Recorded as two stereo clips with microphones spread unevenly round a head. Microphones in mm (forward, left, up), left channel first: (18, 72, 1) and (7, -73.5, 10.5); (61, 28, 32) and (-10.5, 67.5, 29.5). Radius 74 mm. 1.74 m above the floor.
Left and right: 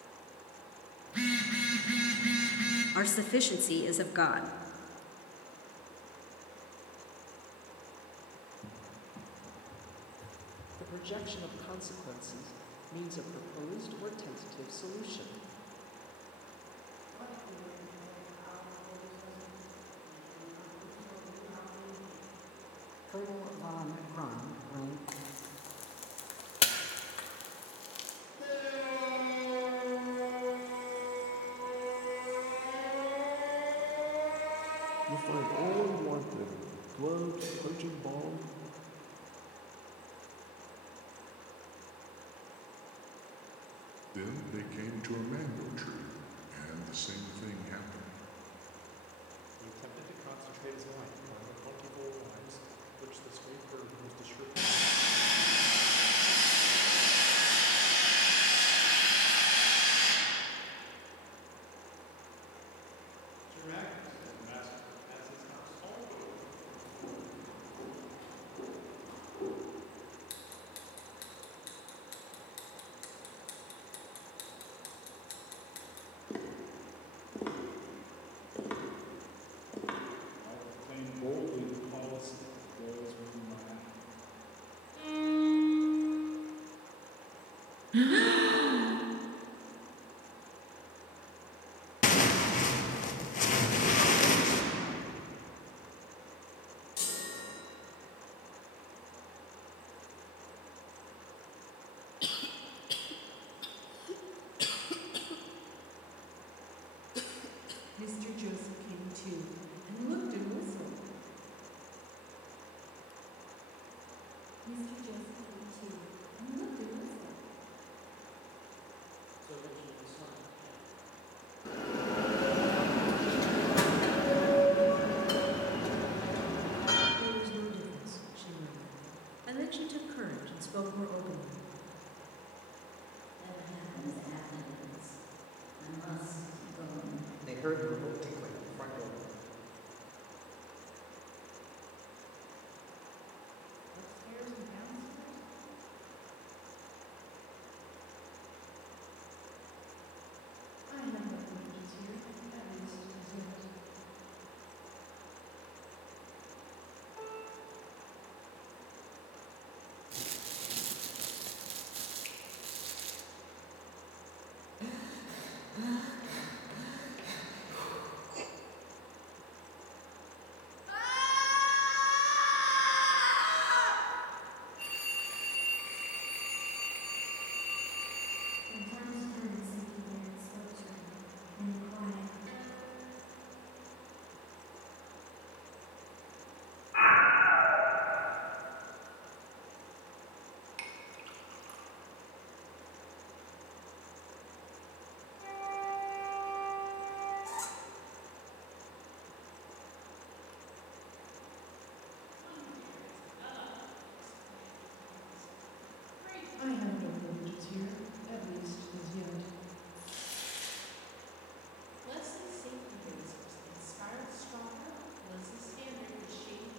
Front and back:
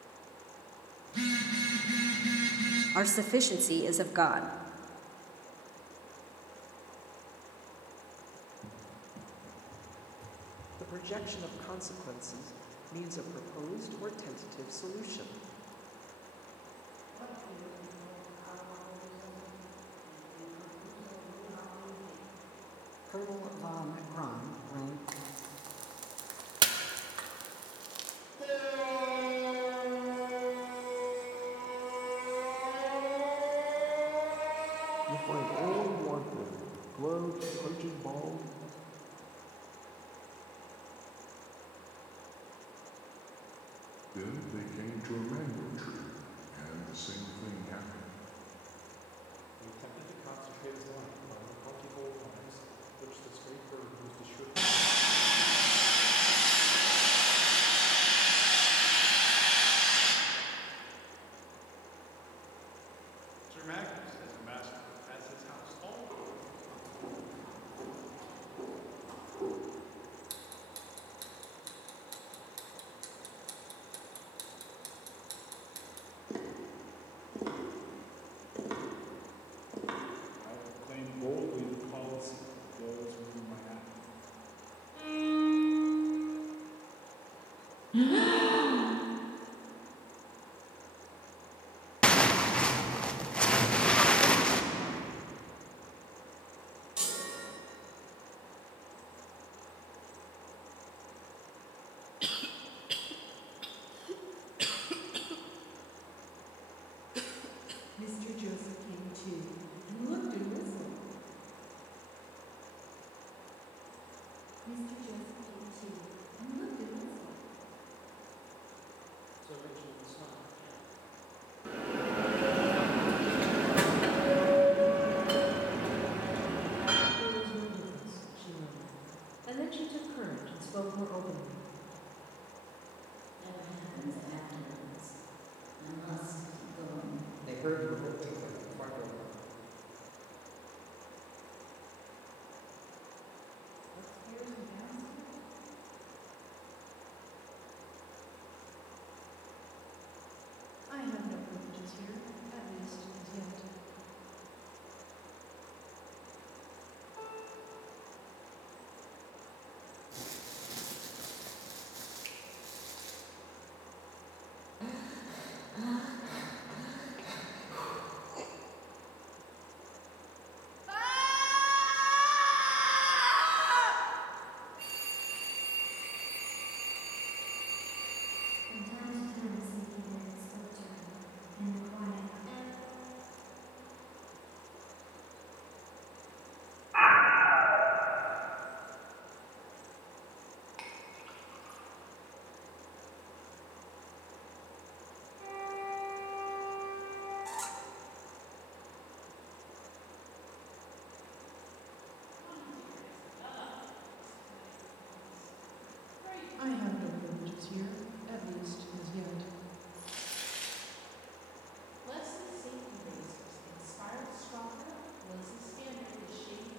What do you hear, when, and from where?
1.1 s a phone buzzing: 170° right, 1.3 m
3.0 s a woman speaking: 100° left, 0.5 m
8.6 s a cupboard door: 165° left, 0.8 m
10.8 s a man speaking: 25° left, 0.9 m
17.1 s a man speaking: 160° right, 3.5 m
23.1 s a man speaking: 15° left, 1.0 m
25.1 s frying: 135° left, 0.6 m
28.4 s a shout: 80° left, 1.9 m
35.1 s a man speaking: 110° right, 0.7 m
37.4 s dishes clattering: 120° right, 4.5 m
44.1 s a man speaking: 95° right, 0.9 m
49.6 s a man speaking: 60° right, 1.3 m
54.6 s sawing: 50° left, 2.5 m
63.5 s a man speaking: 45° left, 2 m
66.1 s breathing: 115° left, 3 m
70.3 s ticking: 110° left, 1.2 m
76.3 s tapping: 160° left, 1.1 m
80.4 s a man speaking: 30° left, 1.6 m
85.0 s a violin: 30° left, 2 m
87.9 s a gasp: 90° right, 0.7 m
92.0 s tearing paper: 50° left, 0.7 m
97.0 s a chime: 70° left, 1.7 m
102.2 s a cough: 85° left, 0.6 m
108.0 s a woman speaking: 60° right, 1.6 m
114.7 s a woman speaking: 160° right, 2.5 m
119.4 s a man speaking: 15° left, 2 m
121.7 s a bell: 110° left, 0.9 m
127.2 s a woman speaking: 85° right, 1.3 m
133.4 s a woman speaking: 160° left, 4.5 m
137.4 s a man speaking: straight behind, 2 m
143.9 s a woman speaking: 65° right, 1.9 m
150.9 s a woman speaking: 55° left, 1.8 m
157.2 s a piano: 5° left, 4.5 m
160.1 s crumpling: 140° right, 0.5 m
162.2 s a finger snap: 120° left, 1.0 m
164.8 s breathing: 120° right, 1.3 m
168.3 s writing: 120° right, 0.7 m
170.9 s a shout: 75° left, 1.6 m
174.8 s a phone ringing: 170° left, 1.2 m
178.7 s a woman speaking: 165° left, 4.5 m
182.5 s a guitar: 120° right, 1.8 m
186.9 s a scream: 65° left, 5 m
190.8 s a clink: 120° right, 1.0 m
195.4 s a flute: 150° left, 4 m
197.4 s a squeak: 50° left, 0.8 m
202.4 s a woman speaking: 75° right, 4.5 m
206.6 s a woman speaking: 135° left, 1.7 m
209.9 s crumpling: 45° left, 2.5 m
212.1 s a woman speaking: 145° right, 2.5 m